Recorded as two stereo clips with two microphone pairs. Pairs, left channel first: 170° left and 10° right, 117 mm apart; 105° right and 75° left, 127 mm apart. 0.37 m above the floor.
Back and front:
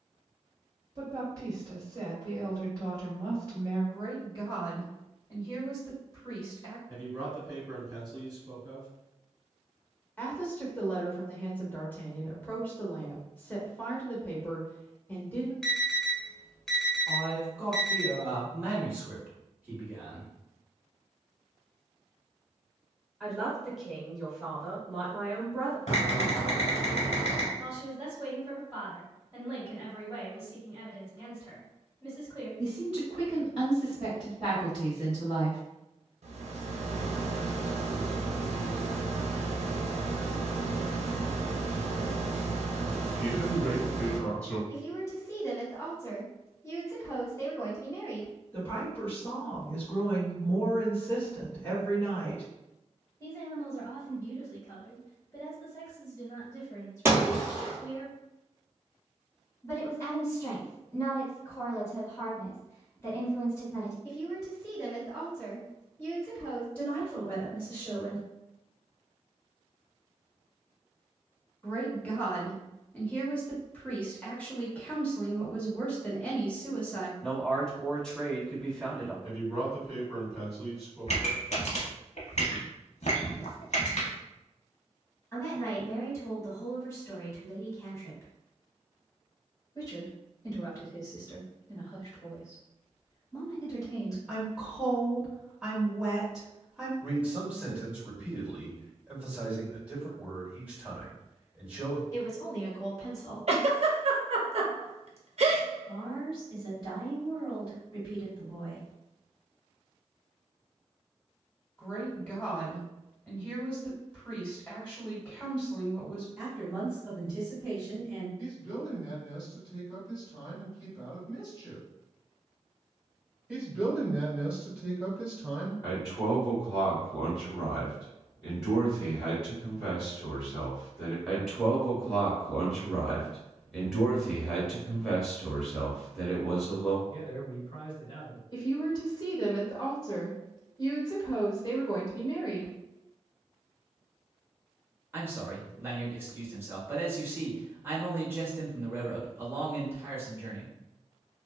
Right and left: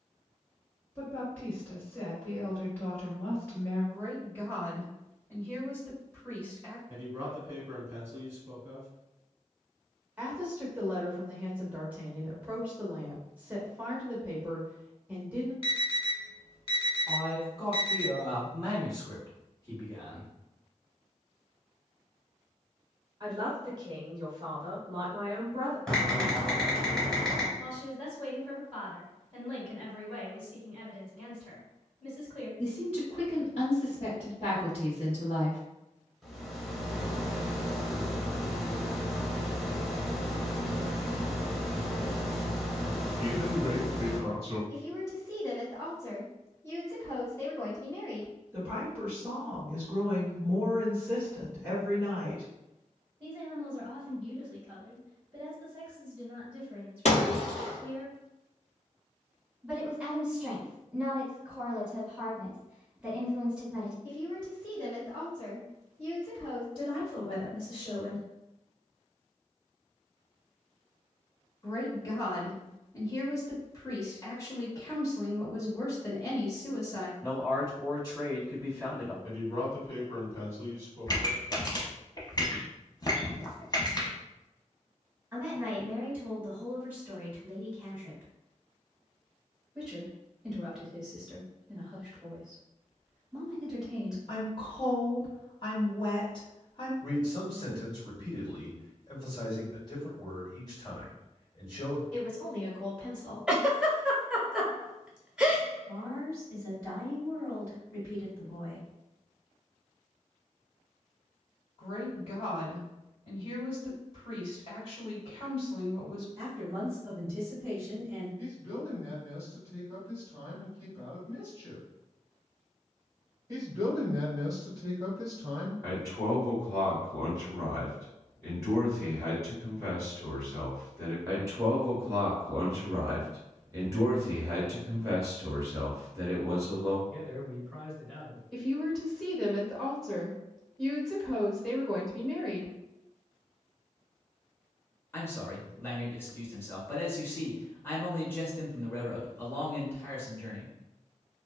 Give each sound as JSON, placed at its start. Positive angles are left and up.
{"t": 0.9, "sound": "a woman speaking", "azimuth_deg": -45, "distance_m": 1.8}
{"t": 3.9, "sound": "a woman speaking", "azimuth_deg": -170, "distance_m": 1.7}
{"t": 6.9, "sound": "a man speaking", "azimuth_deg": 15, "distance_m": 1.0}
{"t": 10.2, "sound": "a woman speaking", "azimuth_deg": 125, "distance_m": 0.8}
{"t": 15.6, "sound": "an alarm", "azimuth_deg": -105, "distance_m": 0.6}
{"t": 17.1, "sound": "a man speaking", "azimuth_deg": -75, "distance_m": 1.3}
{"t": 23.2, "sound": "a man speaking", "azimuth_deg": 75, "distance_m": 1.0}
{"t": 25.9, "sound": "typing on a keyboard", "azimuth_deg": 170, "distance_m": 0.9}
{"t": 27.6, "sound": "a woman speaking", "azimuth_deg": -85, "distance_m": 1.7}
{"t": 32.6, "sound": "a woman speaking", "azimuth_deg": -110, "distance_m": 1.3}
{"t": 36.2, "sound": "a rattle", "azimuth_deg": -15, "distance_m": 0.5}
{"t": 43.2, "sound": "a man speaking", "azimuth_deg": 95, "distance_m": 1.1}
{"t": 44.7, "sound": "a woman speaking", "azimuth_deg": -150, "distance_m": 1.1}
{"t": 48.5, "sound": "a woman speaking", "azimuth_deg": 130, "distance_m": 1.4}
{"t": 53.2, "sound": "a woman speaking", "azimuth_deg": 125, "distance_m": 0.9}
{"t": 57.0, "sound": "breaking glass", "azimuth_deg": -80, "distance_m": 0.9}
{"t": 59.6, "sound": "a woman speaking", "azimuth_deg": 145, "distance_m": 1.3}
{"t": 64.0, "sound": "a woman speaking", "azimuth_deg": -135, "distance_m": 1.8}
{"t": 66.8, "sound": "a woman speaking", "azimuth_deg": -120, "distance_m": 1.9}
{"t": 71.6, "sound": "a woman speaking", "azimuth_deg": -125, "distance_m": 0.9}
{"t": 77.2, "sound": "a man speaking", "azimuth_deg": -110, "distance_m": 1.6}
{"t": 79.2, "sound": "a man speaking", "azimuth_deg": -100, "distance_m": 1.3}
{"t": 81.1, "sound": "a pop", "azimuth_deg": -165, "distance_m": 0.6}
{"t": 85.3, "sound": "a woman speaking", "azimuth_deg": 135, "distance_m": 1.2}
{"t": 89.8, "sound": "a woman speaking", "azimuth_deg": 155, "distance_m": 1.1}
{"t": 94.3, "sound": "a woman speaking", "azimuth_deg": -95, "distance_m": 1.3}
{"t": 97.0, "sound": "a man speaking", "azimuth_deg": -85, "distance_m": 1.7}
{"t": 102.1, "sound": "a woman speaking", "azimuth_deg": 180, "distance_m": 0.9}
{"t": 103.5, "sound": "a giggle", "azimuth_deg": -5, "distance_m": 0.6}
{"t": 105.9, "sound": "a woman speaking", "azimuth_deg": -155, "distance_m": 1.7}
{"t": 111.8, "sound": "a woman speaking", "azimuth_deg": -115, "distance_m": 1.8}
{"t": 116.4, "sound": "a woman speaking", "azimuth_deg": 60, "distance_m": 1.5}
{"t": 118.4, "sound": "a man speaking", "azimuth_deg": -160, "distance_m": 1.6}
{"t": 123.5, "sound": "a man speaking", "azimuth_deg": 55, "distance_m": 1.0}
{"t": 125.8, "sound": "a man speaking", "azimuth_deg": -155, "distance_m": 1.3}
{"t": 131.3, "sound": "a man speaking", "azimuth_deg": 75, "distance_m": 0.9}
{"t": 137.1, "sound": "a man speaking", "azimuth_deg": 165, "distance_m": 1.5}
{"t": 138.5, "sound": "a woman speaking", "azimuth_deg": 165, "distance_m": 0.9}
{"t": 145.1, "sound": "a man speaking", "azimuth_deg": -55, "distance_m": 0.8}